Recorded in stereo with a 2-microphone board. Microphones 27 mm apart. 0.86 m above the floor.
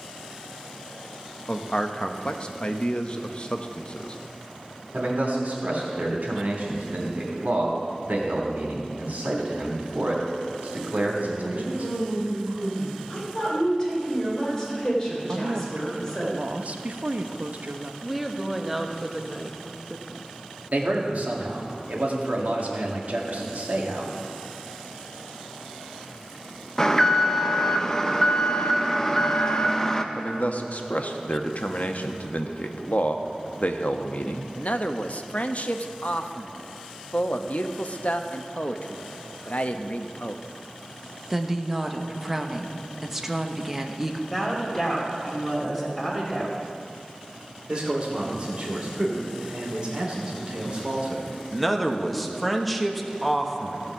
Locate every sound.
1.5 s a man speaking: 40° left (ahead or behind), 0.8 m
4.9 s a man speaking: 75° right (ahead or behind), 3.5 m
11.4 s a woman speaking: 65° right (ahead or behind), 2.5 m
13.1 s a woman speaking: 20° left (ahead or behind), 3.5 m
15.3 s a woman speaking: 55° right (ahead or behind), 0.7 m
18.0 s a woman speaking: 5° right (ahead or behind), 1.0 m
20.7 s a man speaking: 65° right (ahead or behind), 2.0 m
26.8 s an alarm: 20° left (ahead or behind), 0.6 m
30.1 s a man speaking: 65° left (ahead or behind), 0.9 m
34.6 s a man speaking: 60° left (ahead or behind), 0.7 m
41.3 s a woman speaking: 10° right (ahead or behind), 0.9 m
44.3 s a woman speaking: 15° left (ahead or behind), 2 m
47.7 s a man speaking: 35° right (ahead or behind), 2.5 m
51.5 s a man speaking: centre (ahead or behind), 1.0 m